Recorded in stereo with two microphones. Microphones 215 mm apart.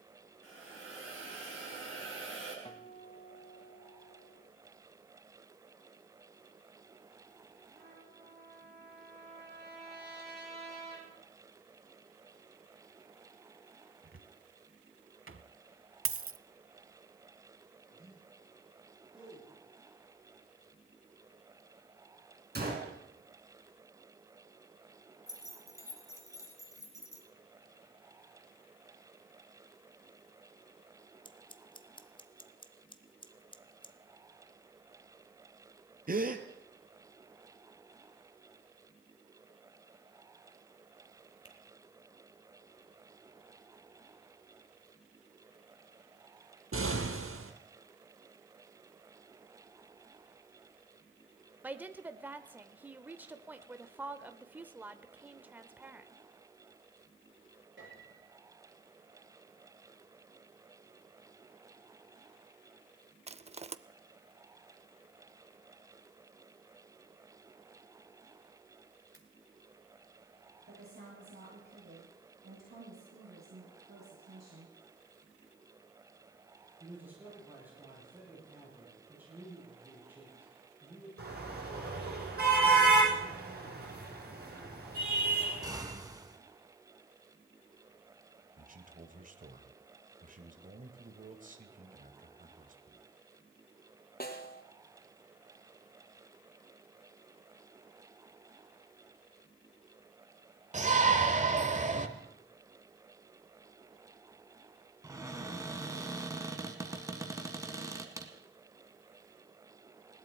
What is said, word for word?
えっBy dint of advancing, he reached a point where the fog of the fuselage became transparent. But the sound was not repeated, and Tony's ears needed close attention. He was discovered by a spot of federal cavalry, which immediately achieved. And she told her story, how she was going through the world seeking after her husband.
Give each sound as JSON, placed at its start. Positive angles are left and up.
{"t": 0.4, "sound": "a hiss", "side_deg": -65, "distance_m": 4.0}
{"t": 2.6, "sound": "a guitar", "side_deg": 25, "distance_m": 1.5}
{"t": 7.8, "sound": "a trumpet", "side_deg": -50, "distance_m": 5.5}
{"t": 14.0, "sound": "a cupboard door", "side_deg": -70, "distance_m": 0.9}
{"t": 16.1, "sound": "a dropped coin", "side_deg": -80, "distance_m": 0.5}
{"t": 17.9, "sound": "a man speaking", "side_deg": -5, "distance_m": 8.0}
{"t": 22.6, "sound": "a gunshot", "side_deg": -50, "distance_m": 3.5}
{"t": 25.3, "sound": "keys jangling", "side_deg": 15, "distance_m": 2.5}
{"t": 31.2, "sound": "scissors", "side_deg": 20, "distance_m": 0.9}
{"t": 36.1, "sound": "a gasp", "side_deg": -40, "distance_m": 1.3}
{"t": 41.5, "sound": "a finger snap", "side_deg": 25, "distance_m": 1.5}
{"t": 46.7, "sound": "an explosion", "side_deg": -80, "distance_m": 1.7}
{"t": 51.6, "sound": "a woman speaking", "side_deg": -10, "distance_m": 0.8}
{"t": 57.8, "sound": "a piano", "side_deg": -60, "distance_m": 8.5}
{"t": 63.3, "sound": "crushing", "side_deg": -30, "distance_m": 0.5}
{"t": 69.1, "sound": "a pop", "side_deg": 65, "distance_m": 2.0}
{"t": 70.7, "sound": "a woman speaking", "side_deg": -65, "distance_m": 8.5}
{"t": 76.8, "sound": "a man speaking", "side_deg": -10, "distance_m": 8.5}
{"t": 81.2, "sound": "a car horn", "side_deg": -85, "distance_m": 8.5}
{"t": 85.6, "sound": "an explosion", "side_deg": -15, "distance_m": 1.8}
{"t": 88.6, "sound": "a man speaking", "side_deg": -40, "distance_m": 1.5}
{"t": 94.2, "sound": "a snare drum", "side_deg": 45, "distance_m": 1.9}
{"t": 100.7, "sound": "a shout", "side_deg": -35, "distance_m": 1.5}
{"t": 105.0, "sound": "a cupboard door", "side_deg": -15, "distance_m": 1.3}